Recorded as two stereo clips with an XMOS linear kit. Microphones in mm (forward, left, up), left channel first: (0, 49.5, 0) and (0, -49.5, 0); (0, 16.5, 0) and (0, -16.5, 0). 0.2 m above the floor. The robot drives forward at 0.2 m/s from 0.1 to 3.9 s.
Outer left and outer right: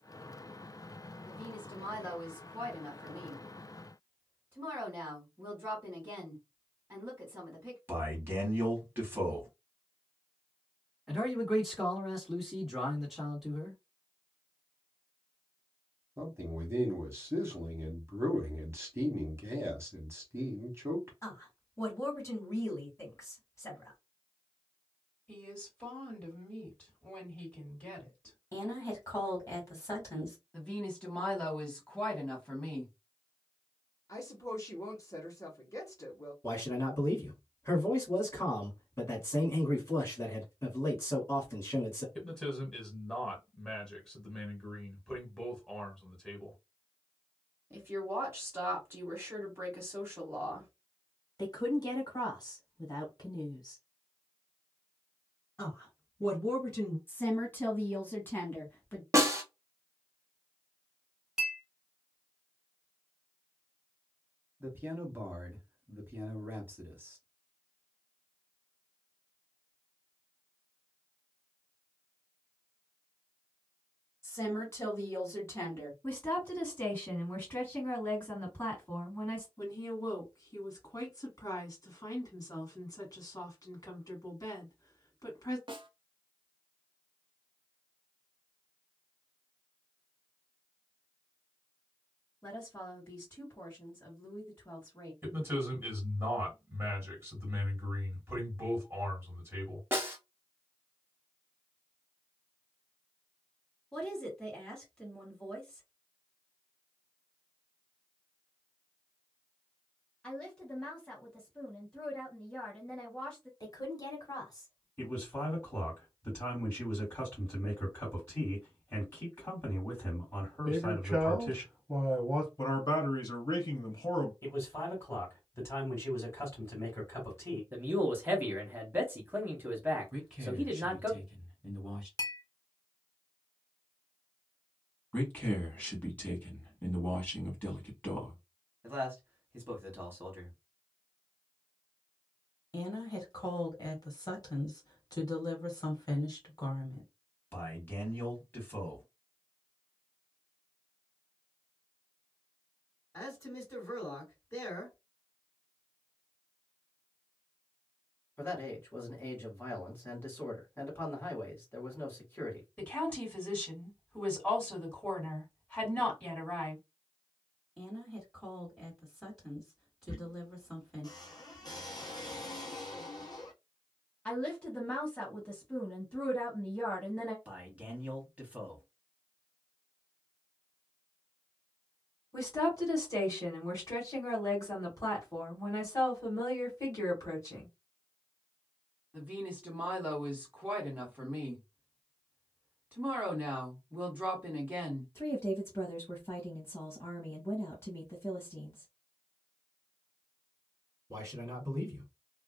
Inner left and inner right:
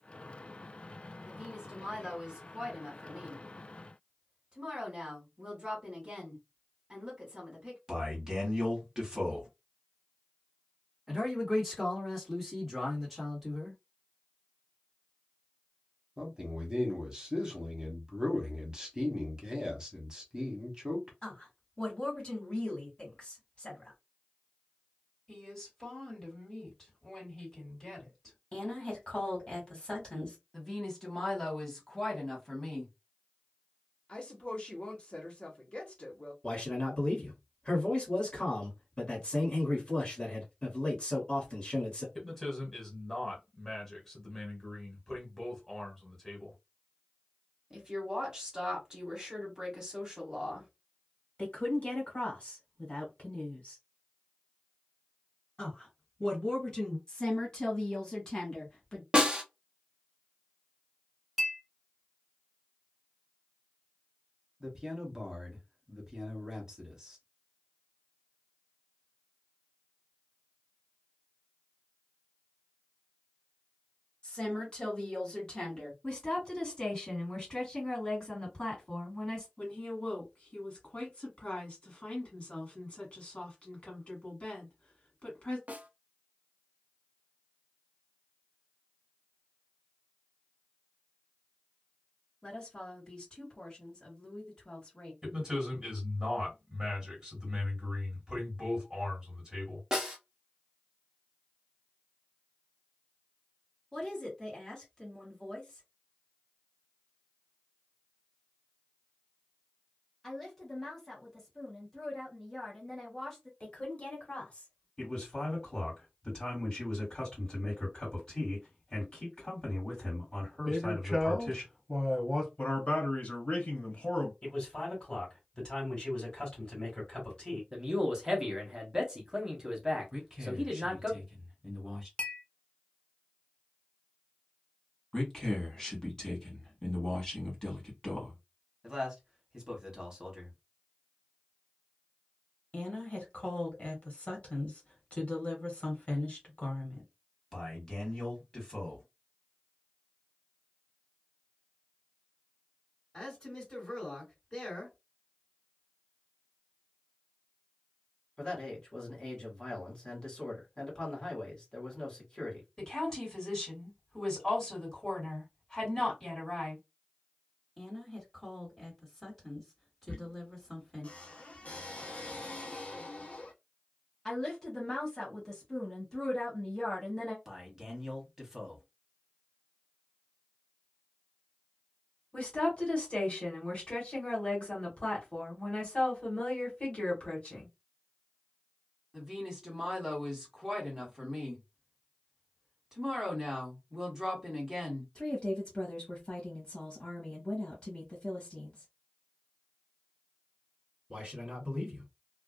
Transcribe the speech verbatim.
The Venus de Milo is quite enough for me. Tomorrow now, we'll drop in again and look at some of the pictures. By Daniel Defoe. And are you a great scholar? Asked Lucy, drawing the child to her. Something within was sizzling and brewing and steaming gas, and steam choked. Ah, what Warburton really thinks, said Ralph. He is fond of meat when he can get it. Anna had called at the Suttons. The Venus de Milo is quite enough for me. I suppose she won't set herself against it, will? Why should I not believe you? Her voice was calm, but that same angry flush that had of late so often shown itself. Hypnotism is not magic, said the man in green, putting both arms on the table. If your watch stopped, you were sure to break a social law. They couldn't get across without canoes. Ah, what Warburton... Simmer till the eels are tender, but... The piano bard, the piano rhapsodist. Simmer till the eels are tender. We stopped at a station and were stretching our legs on the platform when I... When he awoke, he was quite surprised to find himself in such a soft and comfortable bed, but pres... Let us follow these two portions of Louis the twelfth's rape. Hypnotism is not magic, said the man in green, putting both arms on the table. What is it? They asked in one voice. I lifted the mouse out with a spoon and threw it out in the yard, and then I washed it. They couldn't get across. It was five o'clock, the time when she was accustomed to make her cup of tea and keep company with him on her Baby side of child? the partition. Why, what? But our batteries are raking them horrible. It was five o'clock, the time when she was accustomed to make her cup of tea. The mule was heavier and had Betsy clinging to his back, Great care so he did not go taken in the wash. Great care should be taken in the washing of delicate dog. At last, he spoke to the tall soldier. Anna had called at the Suttons to deliver some finished garment. By Daniel Defoe. As to Mister Verloc, there... For that age was an age of violence and disorder, and upon the highways there was no security. The county physician, who was also the coroner, had not yet arrived. Anna had called at the Suttons to deliver some finished... I lifted the mouse out with a spoon and threw it out in the yard, and then I... By Daniel Defoe. We stopped at a station and were stretching our legs on the platform when I saw a familiar figure approaching. The Venus de Milo is quite enough for me. Tomorrow now, we'll drop in again. Three of David's brothers were fighting in Saul's army and went out to meet the Philistines. Why should I not believe you?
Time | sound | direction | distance
1.3 | a woman speaking | 20° right (ahead or behind) | 1.4 m
7.9 | a man speaking | 25° right (ahead or behind) | 1.3 m
11.1 | a man speaking | 5° right (ahead or behind) | 1.8 m
16.2 | a man speaking | 25° right (ahead or behind) | 1.0 m
21.2 | a woman speaking | 30° left (ahead or behind) | 1.9 m
25.3 | a woman speaking | 15° left (ahead or behind) | 1.9 m
28.5 | a woman speaking | 30° left (ahead or behind) | 1.7 m
30.5 | a woman speaking | 10° left (ahead or behind) | 1.2 m
34.1 | a woman speaking | 35° left (ahead or behind) | 1.2 m
36.4 | a man speaking | 25° left (ahead or behind) | 1.6 m
42.1 | a man speaking | 5° left (ahead or behind) | 1.0 m
47.7 | a woman speaking | 25° right (ahead or behind) | 1.2 m
51.4 | a woman speaking | 45° left (ahead or behind) | 1.5 m
55.6 | a woman speaking | 15° left (ahead or behind) | 1.9 m
57.1 | a woman speaking | 20° left (ahead or behind) | 1.2 m
59.1 | a snare drum | 30° right (ahead or behind) | 0.7 m
61.4 | a clink | 5° right (ahead or behind) | 1.6 m
64.6 | a man speaking | 20° right (ahead or behind) | 1.0 m
74.2 | a woman speaking | 25° left (ahead or behind) | 1.6 m
76.0 | a woman speaking | 20° left (ahead or behind) | 2 m
79.6 | a woman speaking | 35° left (ahead or behind) | 1.6 m
85.7 | a snare drum | 55° right (ahead or behind) | 0.5 m
92.4 | a woman speaking | 20° left (ahead or behind) | 1.5 m
95.2 | a man speaking | 25° right (ahead or behind) | 1.9 m
99.9 | a snare drum | 20° right (ahead or behind) | 1.0 m
103.9 | a woman speaking | 10° left (ahead or behind) | 1.7 m
110.2 | a woman speaking | 10° left (ahead or behind) | 1.0 m
113.6 | a woman speaking | 40° left (ahead or behind) | 1.3 m
115.0 | a man speaking | 25° left (ahead or behind) | 2.0 m
120.7 | a man speaking | 10° right (ahead or behind) | 1.1 m
122.6 | a man speaking | 40° left (ahead or behind) | 1.5 m
124.4 | a man speaking | 25° left (ahead or behind) | 1.7 m
127.7 | a man speaking | 20° right (ahead or behind) | 1.0 m
130.1 | a man speaking | 5° right (ahead or behind) | 1.0 m
132.2 | a clink | 35° left (ahead or behind) | 0.7 m
135.1 | a man speaking | 15° left (ahead or behind) | 1.3 m
138.8 | a man speaking | 20° right (ahead or behind) | 1.1 m
142.7 | a woman speaking | 40° left (ahead or behind) | 1.4 m
147.5 | a man speaking | 20° left (ahead or behind) | 1.6 m
153.1 | a man speaking | 20° left (ahead or behind) | 2 m
158.4 | a man speaking | 20° left (ahead or behind) | 1.5 m
162.8 | a woman speaking | 15° left (ahead or behind) | 2 m
167.8 | a woman speaking | 5° left (ahead or behind) | 1.9 m
170.1 | a squeak | 45° left (ahead or behind) | 0.7 m
174.2 | a woman speaking | 10° left (ahead or behind) | 1.0 m
177.4 | a man speaking | 15° right (ahead or behind) | 1.0 m
182.3 | a woman speaking | 35° left (ahead or behind) | 1.4 m
189.1 | a woman speaking | 15° right (ahead or behind) | 1.5 m
195.2 | a woman speaking | 25° left (ahead or behind) | 1.1 m
201.1 | a man speaking | 35° right (ahead or behind) | 1.8 m